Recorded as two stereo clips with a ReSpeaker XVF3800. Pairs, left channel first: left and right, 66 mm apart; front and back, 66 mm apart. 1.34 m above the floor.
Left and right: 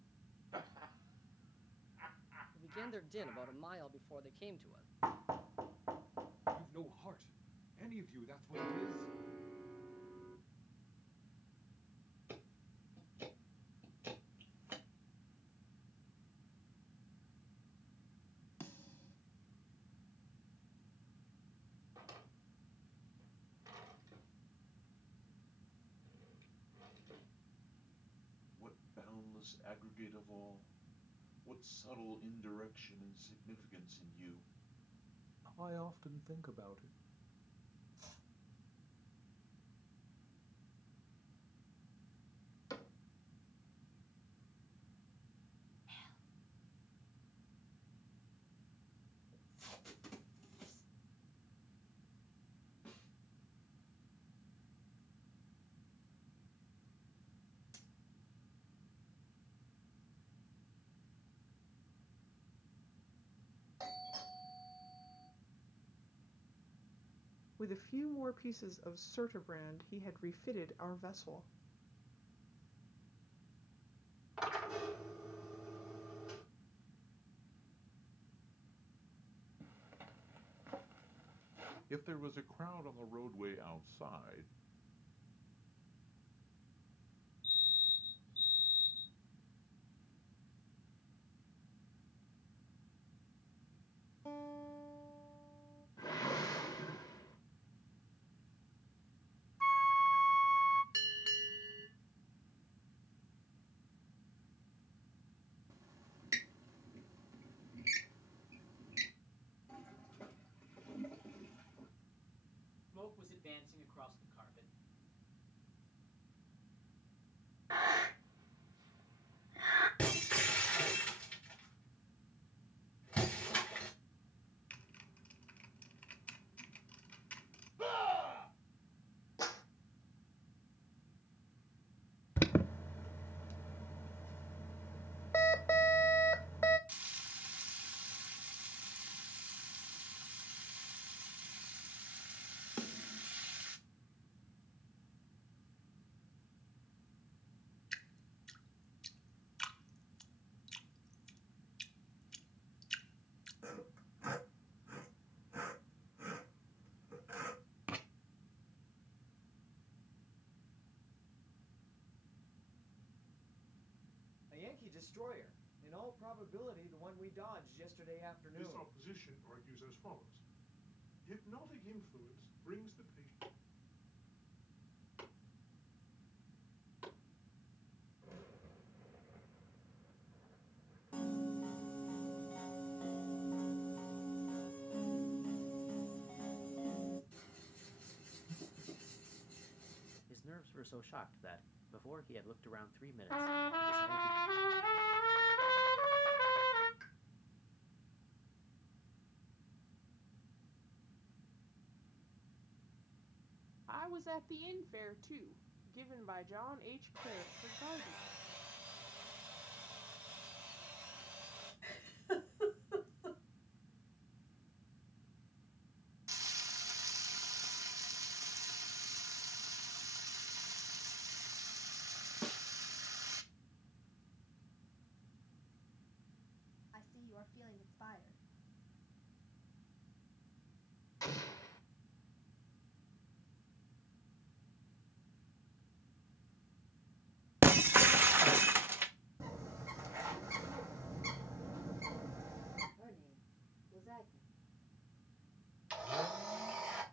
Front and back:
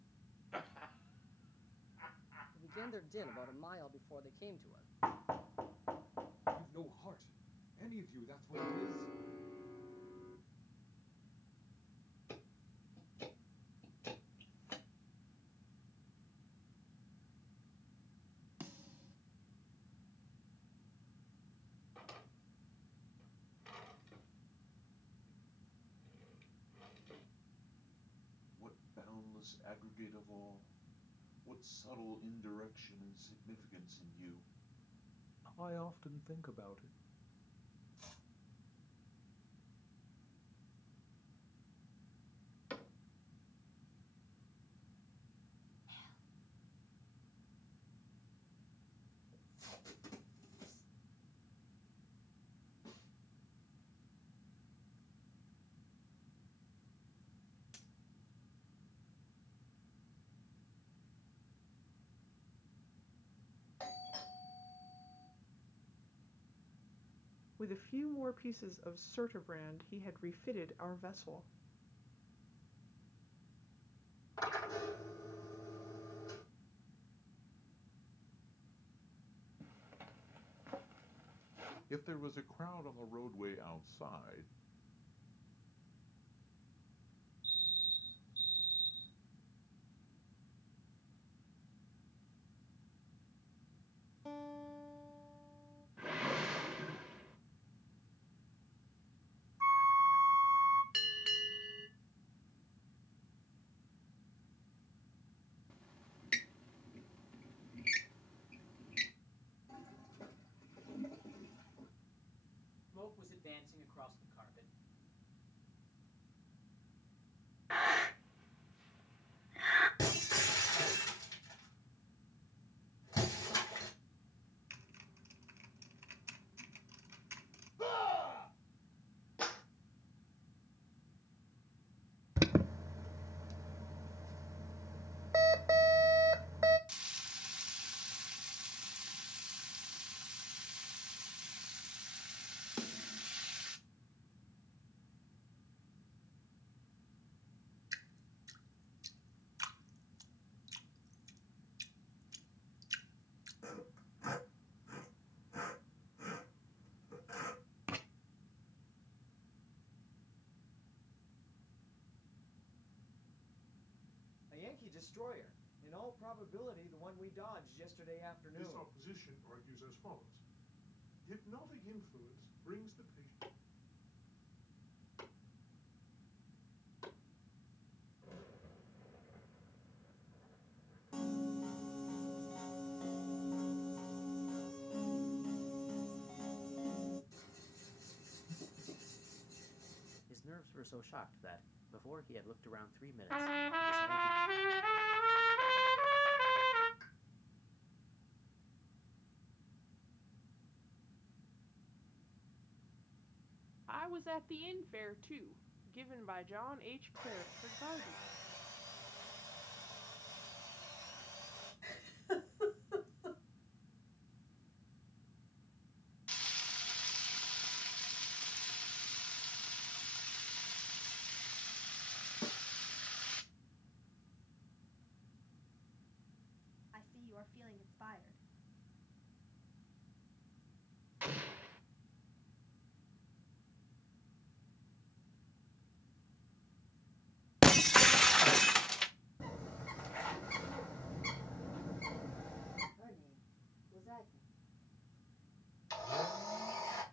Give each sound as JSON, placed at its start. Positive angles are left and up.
{"t": 0.5, "sound": "laughter", "azimuth_deg": -95, "distance_m": 0.9}
{"t": 2.5, "sound": "a man speaking", "azimuth_deg": 0, "distance_m": 0.5}
{"t": 5.0, "sound": "knocking", "azimuth_deg": -55, "distance_m": 1.2}
{"t": 6.5, "sound": "a man speaking", "azimuth_deg": -15, "distance_m": 1.1}
{"t": 8.5, "sound": "a piano", "azimuth_deg": -15, "distance_m": 1.9}
{"t": 12.3, "sound": "ticking", "azimuth_deg": -45, "distance_m": 1.7}
{"t": 18.6, "sound": "a snare drum", "azimuth_deg": 130, "distance_m": 1.1}
{"t": 21.9, "sound": "a drawer", "azimuth_deg": -80, "distance_m": 2.0}
{"t": 28.6, "sound": "a man speaking", "azimuth_deg": 15, "distance_m": 3.0}
{"t": 35.5, "sound": "a man speaking", "azimuth_deg": -55, "distance_m": 0.7}
{"t": 38.0, "sound": "chopping", "azimuth_deg": -75, "distance_m": 2.0}
{"t": 42.7, "sound": "a cupboard door", "azimuth_deg": 65, "distance_m": 1.4}
{"t": 45.9, "sound": "whispering", "azimuth_deg": 5, "distance_m": 5.0}
{"t": 49.3, "sound": "tape being pulled", "azimuth_deg": 5, "distance_m": 3.5}
{"t": 52.9, "sound": "a snare drum", "azimuth_deg": 20, "distance_m": 2.5}
{"t": 57.7, "sound": "a dropped coin", "azimuth_deg": -100, "distance_m": 1.7}
{"t": 63.8, "sound": "a doorbell", "azimuth_deg": -60, "distance_m": 2.0}
{"t": 67.6, "sound": "a woman speaking", "azimuth_deg": 50, "distance_m": 0.6}
{"t": 74.4, "sound": "a drill", "azimuth_deg": -10, "distance_m": 4.5}
{"t": 79.6, "sound": "a zipper", "azimuth_deg": -135, "distance_m": 1.0}
{"t": 81.9, "sound": "a man speaking", "azimuth_deg": -40, "distance_m": 0.7}
{"t": 87.4, "sound": "a fire alarm", "azimuth_deg": 20, "distance_m": 3.5}
{"t": 94.2, "sound": "a guitar", "azimuth_deg": 90, "distance_m": 0.9}
{"t": 96.0, "sound": "a whoosh", "azimuth_deg": 100, "distance_m": 1.1}
{"t": 99.6, "sound": "a flute", "azimuth_deg": 170, "distance_m": 0.5}
{"t": 100.9, "sound": "a bell", "azimuth_deg": -105, "distance_m": 1.2}
{"t": 105.7, "sound": "a squeak", "azimuth_deg": -70, "distance_m": 1.3}
{"t": 109.7, "sound": "a toilet flushing", "azimuth_deg": 15, "distance_m": 3.0}
{"t": 112.9, "sound": "a man speaking", "azimuth_deg": -25, "distance_m": 4.5}
{"t": 117.7, "sound": "breathing", "azimuth_deg": -100, "distance_m": 1.1}
{"t": 120.0, "sound": "breaking glass", "azimuth_deg": 15, "distance_m": 5.0}
{"t": 124.7, "sound": "typing on a keyboard", "azimuth_deg": 150, "distance_m": 0.7}
{"t": 127.8, "sound": "a scream", "azimuth_deg": -25, "distance_m": 2.0}
{"t": 129.4, "sound": "a clap", "azimuth_deg": 65, "distance_m": 1.4}
{"t": 132.4, "sound": "an alarm", "azimuth_deg": 140, "distance_m": 0.6}
{"t": 136.9, "sound": "frying", "azimuth_deg": -125, "distance_m": 0.8}
{"t": 142.8, "sound": "a snare drum", "azimuth_deg": 50, "distance_m": 1.1}
{"t": 147.9, "sound": "dripping", "azimuth_deg": 170, "distance_m": 0.6}
{"t": 153.6, "sound": "sawing", "azimuth_deg": -35, "distance_m": 3.0}
{"t": 157.9, "sound": "writing", "azimuth_deg": -140, "distance_m": 0.9}
{"t": 164.5, "sound": "a woman speaking", "azimuth_deg": -40, "distance_m": 1.3}
{"t": 168.5, "sound": "a man speaking", "azimuth_deg": 15, "distance_m": 3.5}
{"t": 173.4, "sound": "chopping", "azimuth_deg": -30, "distance_m": 5.0}
{"t": 178.2, "sound": "a crack", "azimuth_deg": -50, "distance_m": 2.5}
{"t": 181.1, "sound": "a piano", "azimuth_deg": 55, "distance_m": 0.6}
{"t": 187.3, "sound": "scissors", "azimuth_deg": 15, "distance_m": 4.0}
{"t": 190.3, "sound": "a man speaking", "azimuth_deg": 35, "distance_m": 0.7}
{"t": 193.3, "sound": "a trumpet", "azimuth_deg": 85, "distance_m": 0.8}
{"t": 197.0, "sound": "a pop", "azimuth_deg": -10, "distance_m": 2.0}
{"t": 203.9, "sound": "a woman speaking", "azimuth_deg": -115, "distance_m": 0.6}
{"t": 207.2, "sound": "sawing", "azimuth_deg": -25, "distance_m": 5.0}
{"t": 211.8, "sound": "a giggle", "azimuth_deg": 35, "distance_m": 3.0}
{"t": 216.3, "sound": "frying", "azimuth_deg": -65, "distance_m": 0.7}
{"t": 222.4, "sound": "a snare drum", "azimuth_deg": 5, "distance_m": 0.6}
{"t": 226.9, "sound": "a woman speaking", "azimuth_deg": 115, "distance_m": 1.2}
{"t": 231.2, "sound": "an explosion", "azimuth_deg": 115, "distance_m": 0.8}
{"t": 237.6, "sound": "breaking glass", "azimuth_deg": -75, "distance_m": 0.5}
{"t": 239.4, "sound": "a bird", "azimuth_deg": -60, "distance_m": 1.7}
{"t": 243.0, "sound": "a woman speaking", "azimuth_deg": -25, "distance_m": 3.5}
{"t": 245.9, "sound": "a blender", "azimuth_deg": -20, "distance_m": 2.5}